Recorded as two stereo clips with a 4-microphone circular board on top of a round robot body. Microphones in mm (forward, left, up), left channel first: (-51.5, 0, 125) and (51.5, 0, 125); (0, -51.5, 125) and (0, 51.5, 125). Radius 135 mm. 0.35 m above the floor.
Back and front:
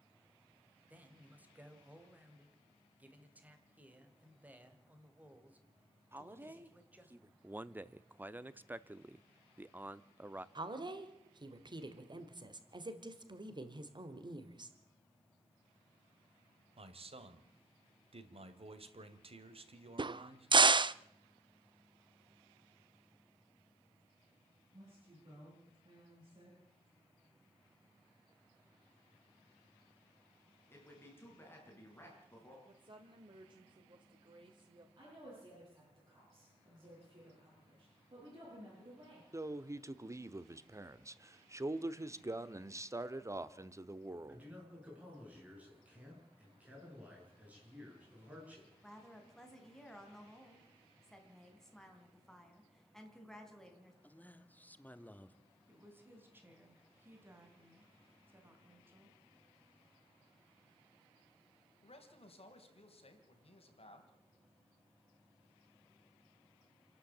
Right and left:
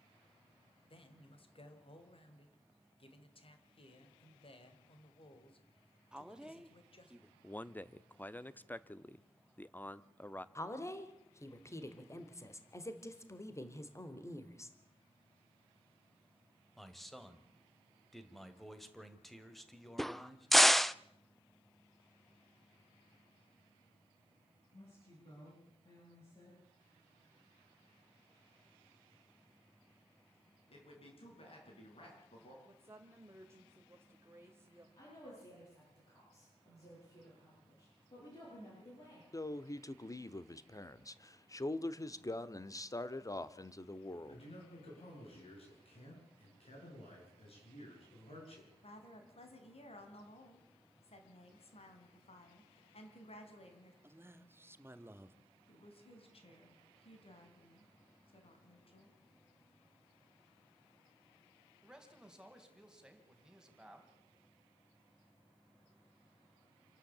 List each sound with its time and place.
0.9 s a man speaking: 75° right, 2.5 m
6.1 s a woman speaking: 20° left, 1.5 m
7.4 s a man speaking: 45° right, 0.8 m
10.6 s a woman speaking: 35° right, 1.7 m
16.8 s a man speaking: straight ahead, 2 m
20.0 s a crack: straight ahead, 0.6 m
24.7 s a woman speaking: 50° right, 8 m
30.7 s a man speaking: 110° right, 7 m
32.6 s a woman speaking: 30° left, 1.9 m
35.0 s a woman speaking: 55° right, 9 m
39.3 s a man speaking: 50° right, 1.1 m
44.3 s a man speaking: 75° right, 8 m
48.8 s a woman speaking: 95° right, 3.5 m
54.0 s a man speaking: 125° left, 1.5 m
55.7 s a woman speaking: 70° right, 3.5 m
61.8 s a man speaking: 175° left, 3 m